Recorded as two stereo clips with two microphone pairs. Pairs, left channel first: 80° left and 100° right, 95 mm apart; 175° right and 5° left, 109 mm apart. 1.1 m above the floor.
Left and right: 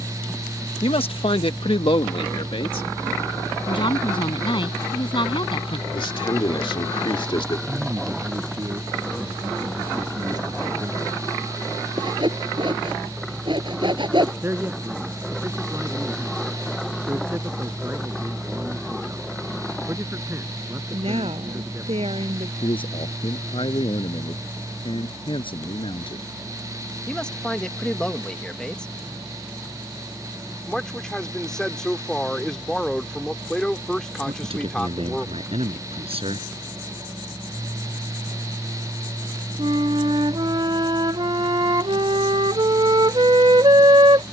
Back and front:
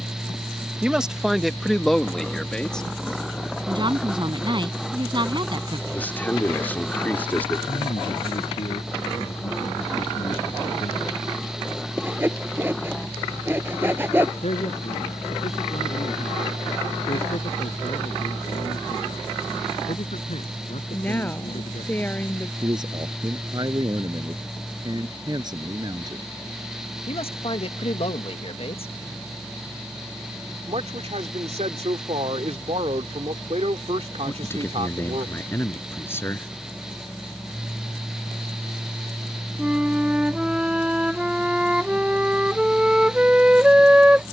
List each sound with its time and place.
0.8 s a man speaking: 85° left; by 2.9 s 105° left
3.7 s a woman speaking: 50° left
5.9 s a man speaking: 110° left
7.7 s a man speaking: 145° right
12.0 s sawing: 65° right
14.4 s a man speaking: 160° right
20.9 s a woman speaking: 100° right
22.6 s a man speaking: 55° left
27.1 s a man speaking: 165° left
30.7 s a man speaking: straight ahead
34.3 s a man speaking: 105° right
39.6 s a flute: 75° right